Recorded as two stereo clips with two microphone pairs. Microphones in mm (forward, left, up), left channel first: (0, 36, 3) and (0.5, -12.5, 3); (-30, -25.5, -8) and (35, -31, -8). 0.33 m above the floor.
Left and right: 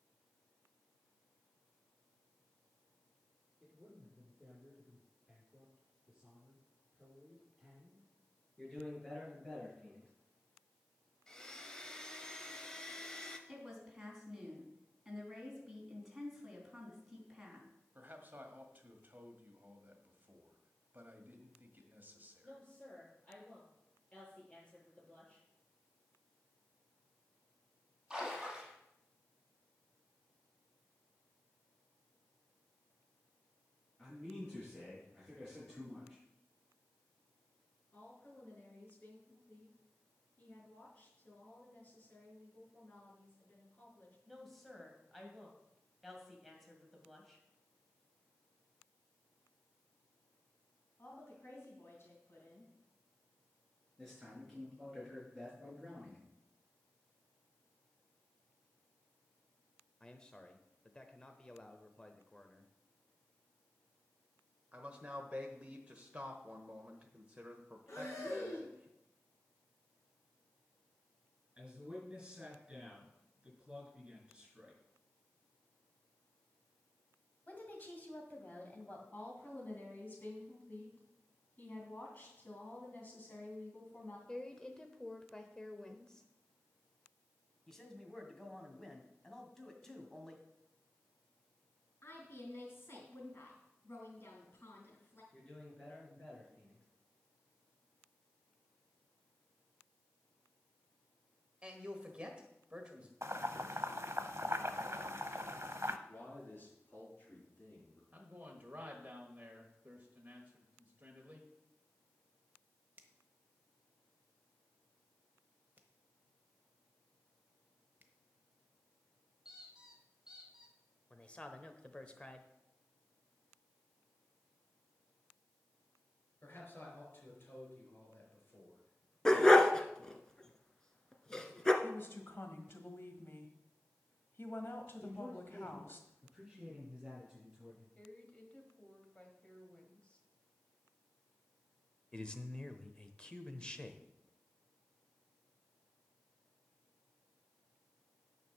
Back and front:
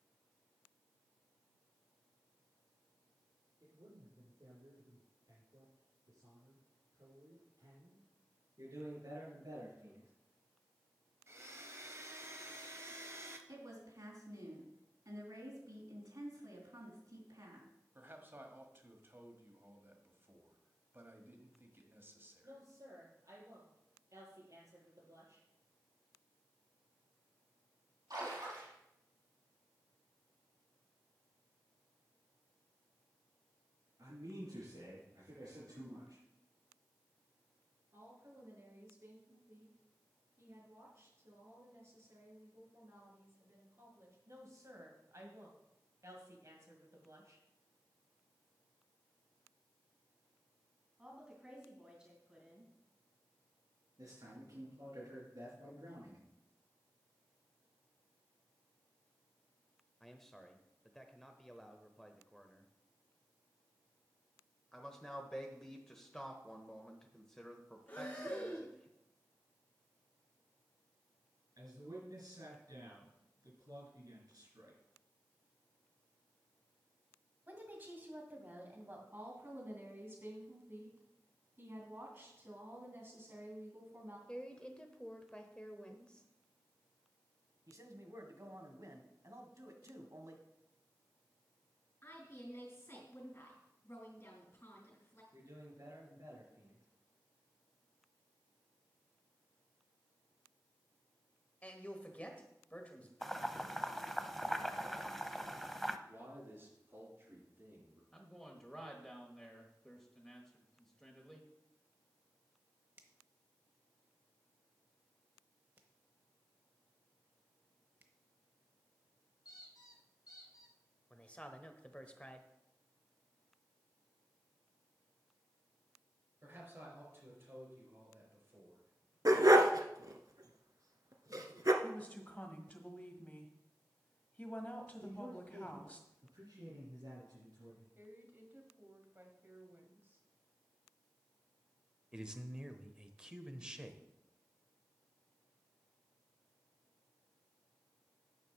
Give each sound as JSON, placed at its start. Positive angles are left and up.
{"t": 3.6, "sound": "a man speaking", "azimuth_deg": -5, "distance_m": 5.5}
{"t": 8.6, "sound": "a man speaking", "azimuth_deg": 20, "distance_m": 6.0}
{"t": 11.3, "sound": "a blender", "azimuth_deg": 20, "distance_m": 1.0}
{"t": 13.5, "sound": "a woman speaking", "azimuth_deg": -5, "distance_m": 3.5}
{"t": 17.9, "sound": "a man speaking", "azimuth_deg": -50, "distance_m": 1.5}
{"t": 22.4, "sound": "a woman speaking", "azimuth_deg": 25, "distance_m": 6.5}
{"t": 28.1, "sound": "a splash", "azimuth_deg": -10, "distance_m": 6.5}
{"t": 34.0, "sound": "a man speaking", "azimuth_deg": 5, "distance_m": 5.5}
{"t": 37.9, "sound": "a woman speaking", "azimuth_deg": 35, "distance_m": 4.0}
{"t": 44.3, "sound": "a woman speaking", "azimuth_deg": 5, "distance_m": 2.5}
{"t": 51.0, "sound": "a woman speaking", "azimuth_deg": 70, "distance_m": 3.0}
{"t": 54.0, "sound": "a man speaking", "azimuth_deg": 5, "distance_m": 6.0}
{"t": 60.0, "sound": "a man speaking", "azimuth_deg": 100, "distance_m": 0.8}
{"t": 64.7, "sound": "a man speaking", "azimuth_deg": -115, "distance_m": 1.2}
{"t": 67.9, "sound": "breathing", "azimuth_deg": 110, "distance_m": 3.5}
{"t": 71.6, "sound": "a man speaking", "azimuth_deg": -15, "distance_m": 5.0}
{"t": 77.5, "sound": "a woman speaking", "azimuth_deg": 45, "distance_m": 2.5}
{"t": 79.1, "sound": "a woman speaking", "azimuth_deg": 45, "distance_m": 2.5}
{"t": 84.3, "sound": "a woman speaking", "azimuth_deg": 140, "distance_m": 0.8}
{"t": 87.7, "sound": "a man speaking", "azimuth_deg": 10, "distance_m": 1.9}
{"t": 92.0, "sound": "a woman speaking", "azimuth_deg": 130, "distance_m": 4.0}
{"t": 95.3, "sound": "a man speaking", "azimuth_deg": 20, "distance_m": 4.5}
{"t": 101.6, "sound": "a man speaking", "azimuth_deg": -140, "distance_m": 1.6}
{"t": 103.2, "sound": "boiling", "azimuth_deg": -95, "distance_m": 0.7}
{"t": 106.1, "sound": "a man speaking", "azimuth_deg": 45, "distance_m": 4.5}
{"t": 108.1, "sound": "a man speaking", "azimuth_deg": -110, "distance_m": 1.4}
{"t": 113.0, "sound": "a finger snap", "azimuth_deg": -50, "distance_m": 1.1}
{"t": 119.5, "sound": "a squeak", "azimuth_deg": -165, "distance_m": 2.5}
{"t": 121.1, "sound": "a man speaking", "azimuth_deg": 130, "distance_m": 1.0}
{"t": 126.4, "sound": "a man speaking", "azimuth_deg": 45, "distance_m": 4.5}
{"t": 129.2, "sound": "a dog barking", "azimuth_deg": 15, "distance_m": 1.0}
{"t": 131.8, "sound": "a woman speaking", "azimuth_deg": 115, "distance_m": 1.5}
{"t": 135.0, "sound": "a man speaking", "azimuth_deg": -15, "distance_m": 6.0}
{"t": 137.9, "sound": "a woman speaking", "azimuth_deg": 35, "distance_m": 1.8}
{"t": 142.1, "sound": "a man speaking", "azimuth_deg": 55, "distance_m": 0.9}